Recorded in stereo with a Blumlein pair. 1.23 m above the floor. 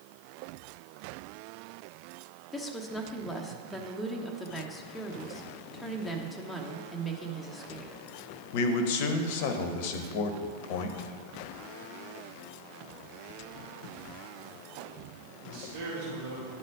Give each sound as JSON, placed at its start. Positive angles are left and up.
{"t": 2.5, "sound": "a woman speaking", "azimuth_deg": 5, "distance_m": 0.9}
{"t": 8.5, "sound": "a man speaking", "azimuth_deg": 50, "distance_m": 0.9}
{"t": 15.4, "sound": "a man speaking", "azimuth_deg": -55, "distance_m": 2.5}